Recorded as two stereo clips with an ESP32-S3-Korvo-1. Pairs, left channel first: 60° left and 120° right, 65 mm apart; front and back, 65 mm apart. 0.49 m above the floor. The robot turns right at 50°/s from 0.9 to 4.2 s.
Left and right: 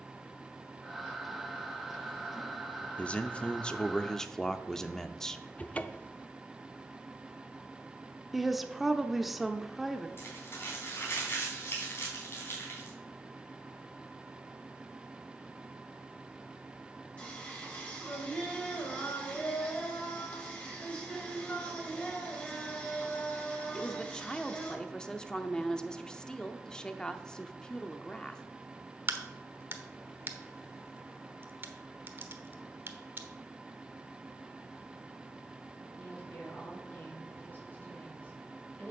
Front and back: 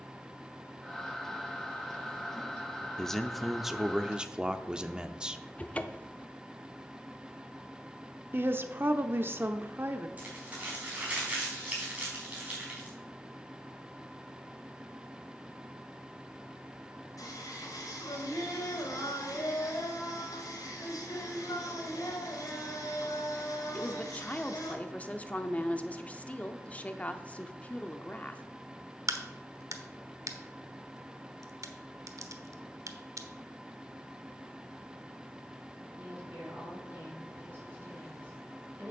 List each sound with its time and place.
3.0 s a man speaking: 60° left, 0.6 m; by 5.5 s 125° left, 0.6 m
5.6 s a cupboard door: 30° left, 0.6 m
8.3 s a woman speaking: 150° left, 0.8 m
10.2 s crumpling: 110° left, 4 m
17.2 s singing: 10° right, 3 m
23.7 s a woman speaking: 5° left, 0.8 m
29.1 s a crack: 170° right, 1.1 m
36.0 s a woman speaking: 120° left, 5 m